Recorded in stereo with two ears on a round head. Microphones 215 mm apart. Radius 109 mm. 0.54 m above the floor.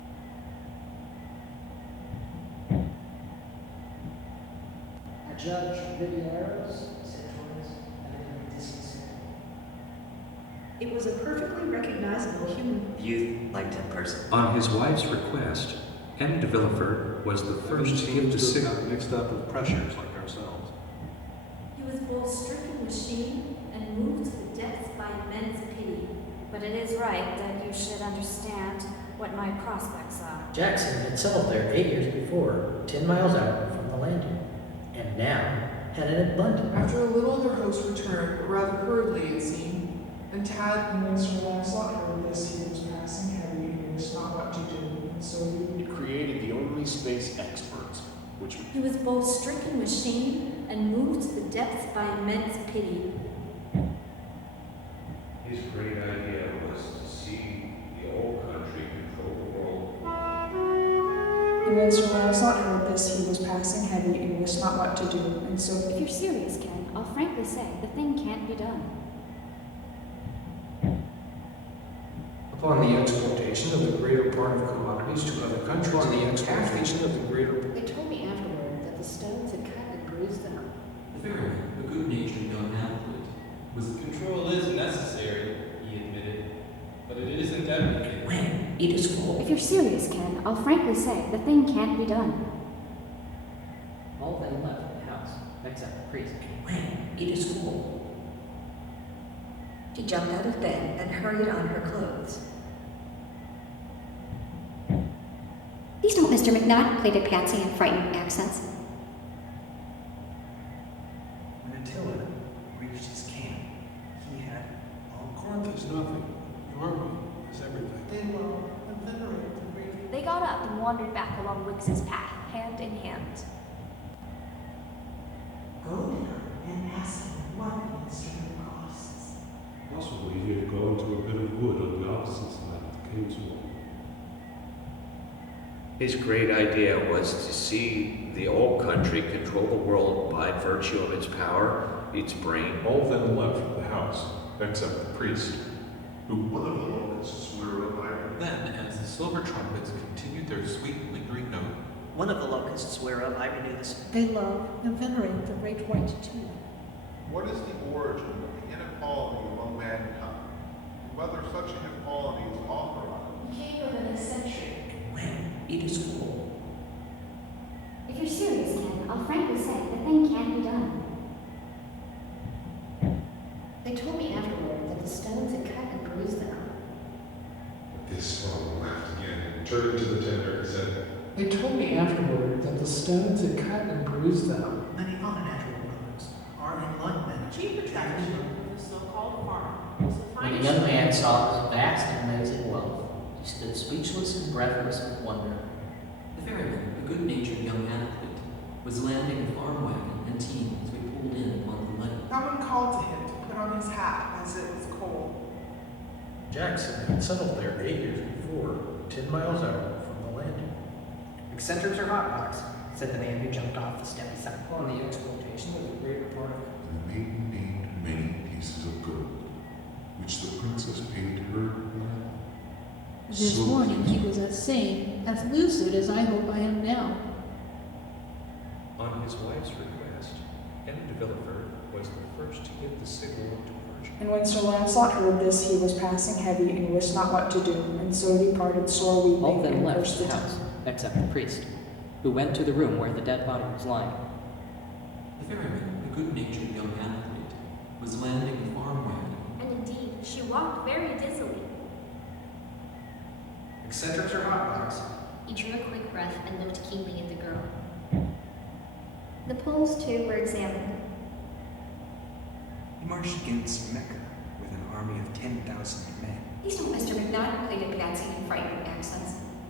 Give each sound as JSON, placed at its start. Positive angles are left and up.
{"t": 5.2, "sound": "a man speaking", "side_deg": -20, "distance_m": 1.2}
{"t": 10.8, "sound": "a woman speaking", "side_deg": -45, "distance_m": 2.5}
{"t": 13.0, "sound": "a man speaking", "side_deg": 0, "distance_m": 2.0}
{"t": 14.3, "sound": "a man speaking", "side_deg": 45, "distance_m": 1.4}
{"t": 17.6, "sound": "a man speaking", "side_deg": 5, "distance_m": 1.3}
{"t": 21.8, "sound": "a woman speaking", "side_deg": -40, "distance_m": 2.0}
{"t": 26.5, "sound": "a woman speaking", "side_deg": -10, "distance_m": 1.5}
{"t": 30.5, "sound": "a man speaking", "side_deg": -30, "distance_m": 1.7}
{"t": 36.7, "sound": "a woman speaking", "side_deg": -30, "distance_m": 2.5}
{"t": 40.9, "sound": "a woman speaking", "side_deg": -55, "distance_m": 3.5}
{"t": 45.8, "sound": "a man speaking", "side_deg": -20, "distance_m": 1.2}
{"t": 48.7, "sound": "a woman speaking", "side_deg": -45, "distance_m": 1.5}
{"t": 55.4, "sound": "a man speaking", "side_deg": 45, "distance_m": 2.5}
{"t": 60.0, "sound": "a flute", "side_deg": -50, "distance_m": 1.2}
{"t": 61.7, "sound": "a woman speaking", "side_deg": -20, "distance_m": 1.4}
{"t": 65.9, "sound": "a woman speaking", "side_deg": 25, "distance_m": 0.8}
{"t": 72.5, "sound": "a man speaking", "side_deg": -70, "distance_m": 2.5}
{"t": 75.8, "sound": "a man speaking", "side_deg": 55, "distance_m": 1.2}
{"t": 77.7, "sound": "a woman speaking", "side_deg": -50, "distance_m": 2.0}
{"t": 81.1, "sound": "a man speaking", "side_deg": -70, "distance_m": 3.0}
{"t": 84.0, "sound": "a man speaking", "side_deg": 25, "distance_m": 3.0}
{"t": 88.0, "sound": "a woman speaking", "side_deg": -50, "distance_m": 1.6}
{"t": 89.4, "sound": "a woman speaking", "side_deg": -15, "distance_m": 0.7}
{"t": 94.2, "sound": "a man speaking", "side_deg": -35, "distance_m": 0.9}
{"t": 96.4, "sound": "a woman speaking", "side_deg": -70, "distance_m": 3.0}
{"t": 100.0, "sound": "a woman speaking", "side_deg": -55, "distance_m": 1.7}
{"t": 106.0, "sound": "a woman speaking", "side_deg": 30, "distance_m": 0.7}
{"t": 111.6, "sound": "a man speaking", "side_deg": -40, "distance_m": 1.6}
{"t": 115.4, "sound": "a man speaking", "side_deg": 60, "distance_m": 1.9}
{"t": 118.0, "sound": "a woman speaking", "side_deg": -75, "distance_m": 3.0}
{"t": 120.1, "sound": "a woman speaking", "side_deg": 5, "distance_m": 0.8}
{"t": 125.8, "sound": "a woman speaking", "side_deg": 0, "distance_m": 3.0}
{"t": 129.9, "sound": "a man speaking", "side_deg": -55, "distance_m": 3.5}
{"t": 136.0, "sound": "a man speaking", "side_deg": 40, "distance_m": 0.8}
{"t": 142.8, "sound": "a man speaking", "side_deg": -40, "distance_m": 1.6}
{"t": 146.5, "sound": "a man speaking", "side_deg": -60, "distance_m": 3.5}
{"t": 148.4, "sound": "a man speaking", "side_deg": -55, "distance_m": 1.6}
{"t": 152.1, "sound": "a man speaking", "side_deg": -50, "distance_m": 1.0}
{"t": 154.1, "sound": "a woman speaking", "side_deg": -40, "distance_m": 1.0}
{"t": 157.3, "sound": "a man speaking", "side_deg": -55, "distance_m": 2.5}
{"t": 163.4, "sound": "a woman speaking", "side_deg": -60, "distance_m": 3.5}
{"t": 164.9, "sound": "a woman speaking", "side_deg": -35, "distance_m": 1.6}
{"t": 168.1, "sound": "a woman speaking", "side_deg": -65, "distance_m": 1.8}
{"t": 173.8, "sound": "a woman speaking", "side_deg": -55, "distance_m": 3.0}
{"t": 177.9, "sound": "a man speaking", "side_deg": -5, "distance_m": 4.0}
{"t": 181.4, "sound": "a woman speaking", "side_deg": -25, "distance_m": 2.5}
{"t": 184.9, "sound": "a man speaking", "side_deg": -60, "distance_m": 3.5}
{"t": 187.4, "sound": "a woman speaking", "side_deg": -80, "distance_m": 3.0}
{"t": 190.4, "sound": "a man speaking", "side_deg": -25, "distance_m": 2.5}
{"t": 196.4, "sound": "a man speaking", "side_deg": 35, "distance_m": 4.0}
{"t": 202.3, "sound": "a woman speaking", "side_deg": -10, "distance_m": 2.0}
{"t": 206.5, "sound": "a man speaking", "side_deg": 10, "distance_m": 2.0}
{"t": 211.5, "sound": "a man speaking", "side_deg": 10, "distance_m": 1.3}
{"t": 214.6, "sound": "a man speaking", "side_deg": 70, "distance_m": 3.5}
{"t": 216.8, "sound": "a man speaking", "side_deg": -50, "distance_m": 2.0}
{"t": 223.3, "sound": "a woman speaking", "side_deg": 20, "distance_m": 0.8}
{"t": 229.0, "sound": "a man speaking", "side_deg": 45, "distance_m": 2.0}
{"t": 234.2, "sound": "a woman speaking", "side_deg": 10, "distance_m": 1.4}
{"t": 239.4, "sound": "a man speaking", "side_deg": 25, "distance_m": 0.7}
{"t": 245.4, "sound": "a man speaking", "side_deg": -55, "distance_m": 2.5}
{"t": 249.6, "sound": "a woman speaking", "side_deg": 60, "distance_m": 1.5}
{"t": 253.8, "sound": "a man speaking", "side_deg": 40, "distance_m": 3.5}
{"t": 255.5, "sound": "a woman speaking", "side_deg": 40, "distance_m": 1.6}
{"t": 259.5, "sound": "a woman speaking", "side_deg": -40, "distance_m": 1.4}
{"t": 263.0, "sound": "a man speaking", "side_deg": -30, "distance_m": 1.1}
{"t": 266.6, "sound": "a woman speaking", "side_deg": 60, "distance_m": 2.5}